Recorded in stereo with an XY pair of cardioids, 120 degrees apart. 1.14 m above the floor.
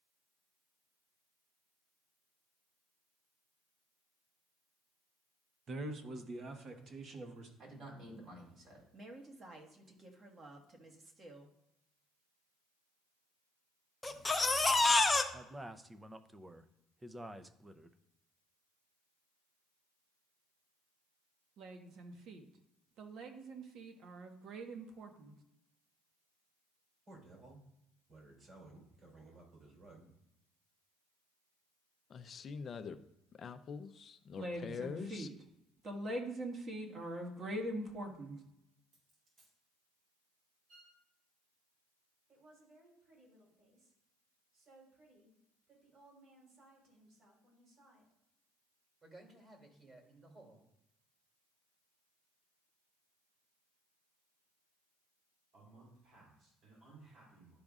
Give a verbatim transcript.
Theirs was the affectation of res- I did not need the money, he said. Mary desires you to give her love to Missus Steele. At last he went up to her. His eyes glittered. Legs and feet. The legs and feet are of great importance. Poor devil, muttered Selwyn, covering him up with his rug. I see neither apples nor legs pears. And feet. The legs and feet are of great importance. It was a very pretty little face, so pretty that the old man sighed to himself when he saw it. We're going to have it here in the hall. A month passed, an unhappy month.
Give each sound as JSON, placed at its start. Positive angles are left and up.
{"t": 5.7, "sound": "a man speaking", "azimuth_deg": -45, "distance_m": 0.7}
{"t": 7.6, "sound": "a man speaking", "azimuth_deg": -60, "distance_m": 4.0}
{"t": 8.9, "sound": "a woman speaking", "azimuth_deg": -35, "distance_m": 1.5}
{"t": 14.0, "sound": "a baby crying", "azimuth_deg": 15, "distance_m": 0.7}
{"t": 15.3, "sound": "a man speaking", "azimuth_deg": -15, "distance_m": 0.6}
{"t": 21.6, "sound": "a woman speaking", "azimuth_deg": -65, "distance_m": 1.2}
{"t": 27.1, "sound": "a man speaking", "azimuth_deg": -40, "distance_m": 4.0}
{"t": 32.1, "sound": "a man speaking", "azimuth_deg": 40, "distance_m": 0.5}
{"t": 34.4, "sound": "a woman speaking", "azimuth_deg": -40, "distance_m": 1.7}
{"t": 38.9, "sound": "a dropped coin", "azimuth_deg": -60, "distance_m": 4.0}
{"t": 40.7, "sound": "a violin", "azimuth_deg": -65, "distance_m": 3.0}
{"t": 42.3, "sound": "a woman speaking", "azimuth_deg": -60, "distance_m": 4.0}
{"t": 49.0, "sound": "a man speaking", "azimuth_deg": -35, "distance_m": 2.5}
{"t": 55.5, "sound": "a man speaking", "azimuth_deg": -55, "distance_m": 4.5}